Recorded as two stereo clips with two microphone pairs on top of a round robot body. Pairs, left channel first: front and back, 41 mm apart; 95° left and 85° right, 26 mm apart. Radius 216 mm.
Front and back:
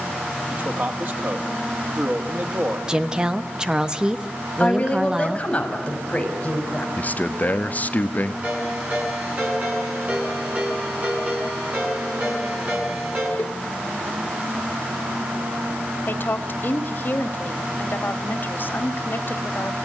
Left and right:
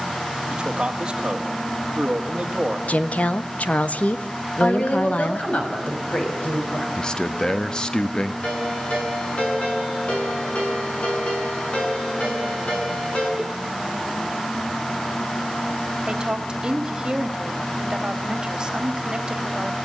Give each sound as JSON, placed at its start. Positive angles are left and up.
{"t": 0.5, "sound": "a man speaking", "azimuth_deg": -140, "distance_m": 2.5}
{"t": 2.9, "sound": "a woman speaking", "azimuth_deg": 105, "distance_m": 1.6}
{"t": 4.6, "sound": "a woman speaking", "azimuth_deg": 65, "distance_m": 6.0}
{"t": 7.0, "sound": "a man speaking", "azimuth_deg": 40, "distance_m": 1.7}
{"t": 8.4, "sound": "a ringtone", "azimuth_deg": 130, "distance_m": 8.0}
{"t": 13.4, "sound": "a cowbell", "azimuth_deg": 15, "distance_m": 2.0}
{"t": 16.1, "sound": "a woman speaking", "azimuth_deg": -30, "distance_m": 2.0}